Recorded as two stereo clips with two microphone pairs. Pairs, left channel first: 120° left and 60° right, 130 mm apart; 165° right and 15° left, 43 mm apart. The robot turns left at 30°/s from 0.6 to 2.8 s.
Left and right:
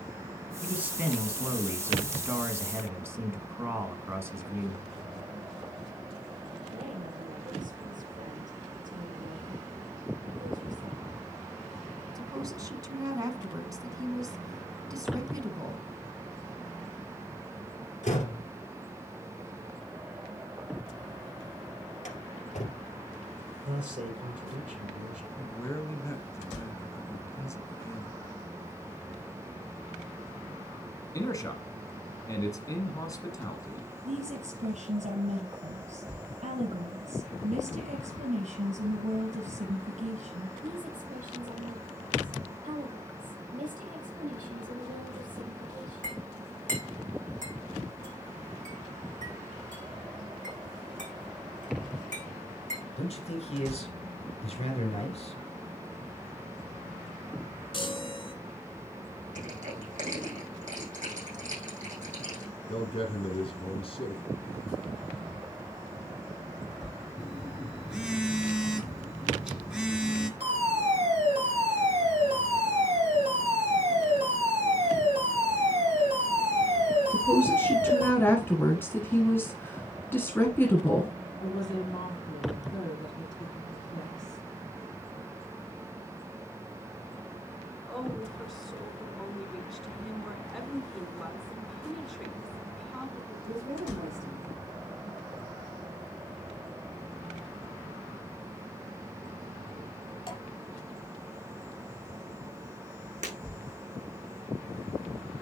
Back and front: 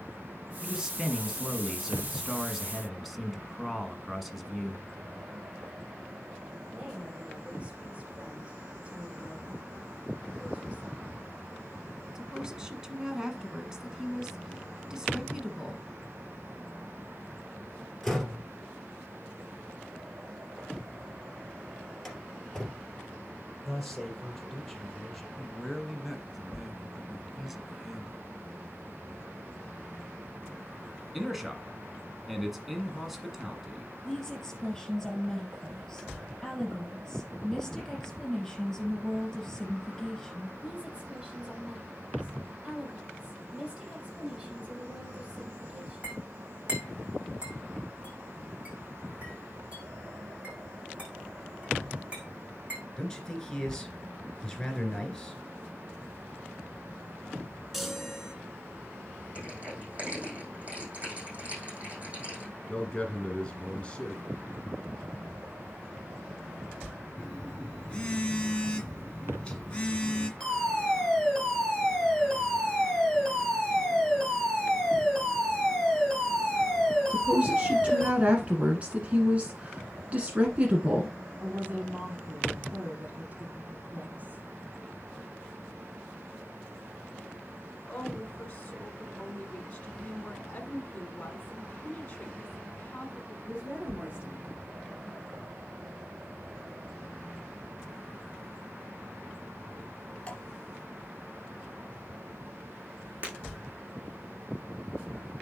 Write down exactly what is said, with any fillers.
He was spinning slowly so that the stars ahead of him seemed to crawl across his view. Suppose it should turn out afterwards that he was disreputable. That's a contradiction. Where are we back? Inner shop, and it's in hospitality. These expressions are metaphors, allegories, mystic explanations in the world of signification. These expressions are metaphors, allegories, mystic explanations in the world of signification. Don't you think he is, he's rather nice? They'll get him in his own city. Suppose it should turn out afterwards that he was disreputable. Or was it a mockery of her that had taken his place? Oh, if her soul could only reach to him wherever he was and penetrate his his wedding wisdom.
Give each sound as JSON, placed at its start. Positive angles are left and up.
{"t": 0.6, "sound": "a man speaking", "azimuth_deg": -10, "distance_m": 1.2}
{"t": 6.7, "sound": "a woman speaking", "azimuth_deg": -50, "distance_m": 6.0}
{"t": 12.2, "sound": "a woman speaking", "azimuth_deg": -45, "distance_m": 1.2}
{"t": 18.0, "sound": "a door slam", "azimuth_deg": 110, "distance_m": 2.5}
{"t": 23.6, "sound": "a man speaking", "azimuth_deg": -75, "distance_m": 3.5}
{"t": 25.4, "sound": "a man speaking", "azimuth_deg": 100, "distance_m": 1.0}
{"t": 31.1, "sound": "a man speaking", "azimuth_deg": 95, "distance_m": 1.7}
{"t": 34.0, "sound": "a woman speaking", "azimuth_deg": -85, "distance_m": 6.0}
{"t": 40.6, "sound": "a woman speaking", "azimuth_deg": -55, "distance_m": 6.0}
{"t": 46.0, "sound": "a clink", "azimuth_deg": -50, "distance_m": 5.5}
{"t": 53.0, "sound": "a man speaking", "azimuth_deg": 120, "distance_m": 2.5}
{"t": 57.7, "sound": "a chime", "azimuth_deg": 100, "distance_m": 1.7}
{"t": 59.4, "sound": "crushing", "azimuth_deg": -45, "distance_m": 5.0}
{"t": 62.7, "sound": "a man speaking", "azimuth_deg": 135, "distance_m": 2.5}
{"t": 67.2, "sound": "a phone buzzing", "azimuth_deg": -135, "distance_m": 1.5}
{"t": 70.4, "sound": "a fire alarm", "azimuth_deg": -80, "distance_m": 4.0}
{"t": 77.1, "sound": "a woman speaking", "azimuth_deg": 50, "distance_m": 1.3}
{"t": 81.4, "sound": "a woman speaking", "azimuth_deg": 60, "distance_m": 4.5}
{"t": 87.9, "sound": "a woman speaking", "azimuth_deg": -145, "distance_m": 1.5}
{"t": 93.4, "sound": "a woman speaking", "azimuth_deg": -40, "distance_m": 4.0}
{"t": 100.3, "sound": "dripping", "azimuth_deg": 145, "distance_m": 0.8}
{"t": 103.2, "sound": "breaking glass", "azimuth_deg": -40, "distance_m": 4.0}